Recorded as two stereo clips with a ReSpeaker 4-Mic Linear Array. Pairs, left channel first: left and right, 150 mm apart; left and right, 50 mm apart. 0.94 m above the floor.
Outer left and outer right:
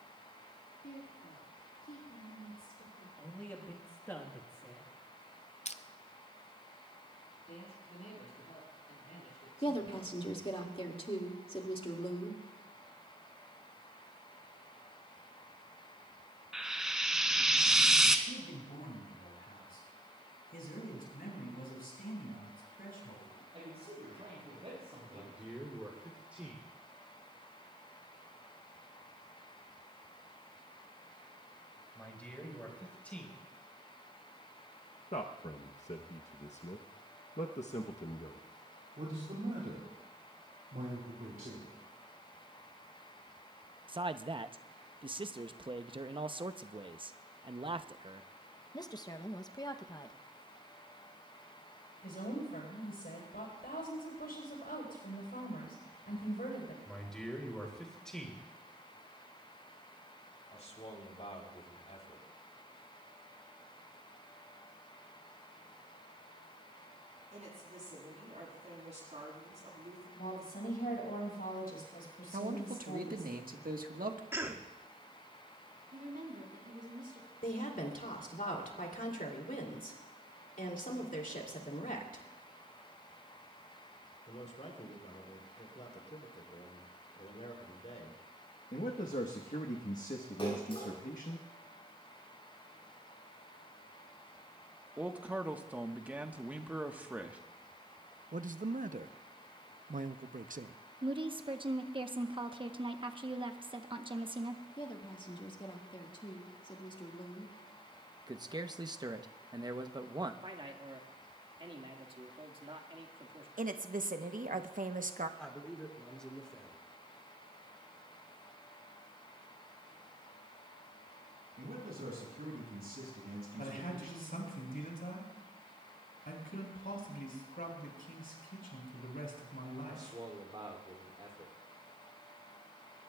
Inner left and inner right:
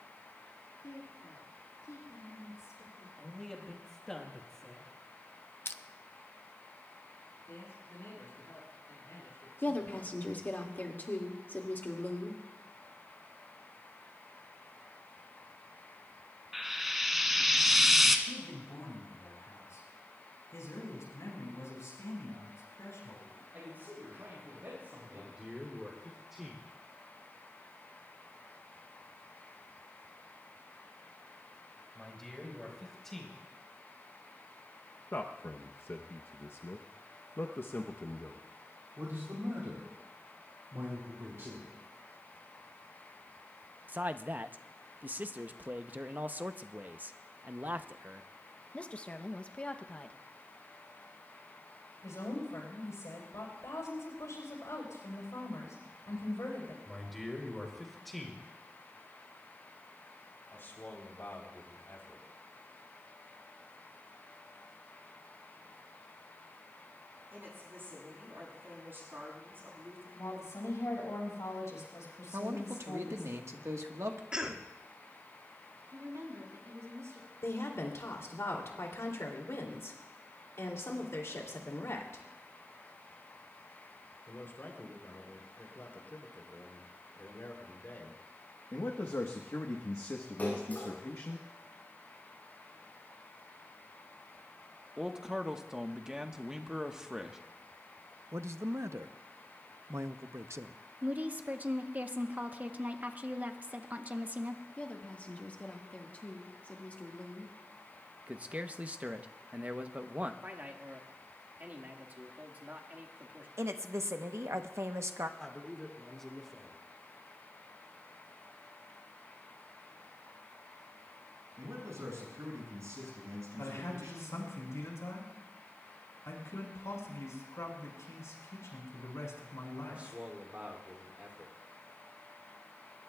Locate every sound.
0.8 s a woman speaking: 85° left, 9 m
3.2 s a man speaking: 15° left (ahead or behind), 1.3 m
5.7 s crushing: 50° left (ahead or behind), 0.6 m
7.5 s a man speaking: 55° left (ahead or behind), 10 m
9.6 s a woman speaking: 35° left (ahead or behind), 2 m
16.5 s frying: 5° right (ahead or behind), 1.4 m
18.3 s a man speaking: 80° left, 9 m
23.5 s a man speaking: 40° right (ahead or behind), 9 m
25.1 s a man speaking: 10° right (ahead or behind), 3 m
31.9 s a man speaking: 10° left (ahead or behind), 4.5 m
35.1 s a man speaking: 50° left (ahead or behind), 0.8 m
39.0 s a man speaking: 60° right (ahead or behind), 3 m
43.9 s a man speaking: 35° right (ahead or behind), 0.7 m
48.7 s a woman speaking: 25° left (ahead or behind), 0.7 m
52.0 s a woman speaking: 85° left, 9.5 m
56.9 s a man speaking: 5° left (ahead or behind), 3.5 m
60.5 s a man speaking: 50° left (ahead or behind), 3.5 m
67.3 s a woman speaking: 50° right (ahead or behind), 8 m
70.2 s a woman speaking: 80° left, 5.5 m
72.3 s a man speaking: 70° right (ahead or behind), 1.5 m
74.3 s a cough: 15° right (ahead or behind), 2 m
75.9 s a woman speaking: 75° right (ahead or behind), 6.5 m
77.4 s a woman speaking: 70° left (ahead or behind), 3 m
84.3 s a man speaking: 50° left (ahead or behind), 3 m
88.7 s a man speaking: 60° left (ahead or behind), 1.3 m
90.4 s a splash: 35° left (ahead or behind), 9 m
95.0 s a man speaking: 10° right (ahead or behind), 1.1 m
98.3 s a man speaking: 60° right (ahead or behind), 0.7 m
101.0 s a woman speaking: 35° right (ahead or behind), 0.9 m
104.8 s a woman speaking: 35° left (ahead or behind), 1.7 m
108.3 s a man speaking: 25° right (ahead or behind), 0.9 m
110.4 s a man speaking: 35° right (ahead or behind), 1.8 m
113.6 s a woman speaking: 65° right (ahead or behind), 1.0 m
115.4 s a man speaking: 5° left (ahead or behind), 2.5 m
121.6 s a man speaking: 90° right, 6.5 m
123.6 s a man speaking: 80° left, 5 m
129.9 s a man speaking: 30° right (ahead or behind), 3 m